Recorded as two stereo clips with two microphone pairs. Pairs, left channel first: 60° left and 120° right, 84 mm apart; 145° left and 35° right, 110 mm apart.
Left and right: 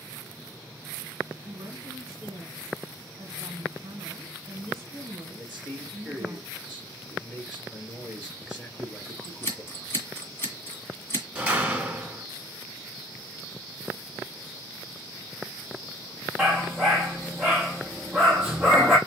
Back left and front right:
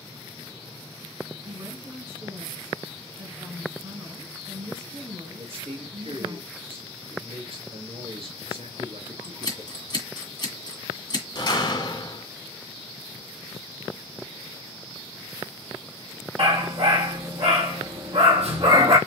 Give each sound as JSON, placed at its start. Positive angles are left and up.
{"t": 1.4, "sound": "a woman speaking", "azimuth_deg": -75, "distance_m": 1.7}
{"t": 5.4, "sound": "a man speaking", "azimuth_deg": -30, "distance_m": 3.0}
{"t": 9.2, "sound": "scissors", "azimuth_deg": 115, "distance_m": 2.0}
{"t": 11.3, "sound": "a door slam", "azimuth_deg": 170, "distance_m": 1.4}
{"t": 16.4, "sound": "a dog barking", "azimuth_deg": -40, "distance_m": 2.0}